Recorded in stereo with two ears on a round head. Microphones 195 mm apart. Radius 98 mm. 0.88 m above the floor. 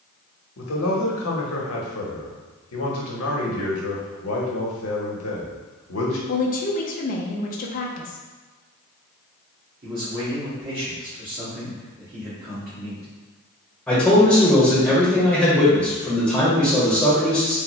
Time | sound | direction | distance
0.6 | a man speaking | 70° left (ahead or behind) | 0.9 m
6.3 | a woman speaking | 40° left (ahead or behind) | 0.5 m
9.8 | a man speaking | 45° right (ahead or behind) | 1.7 m
13.9 | a man speaking | 5° left (ahead or behind) | 1.1 m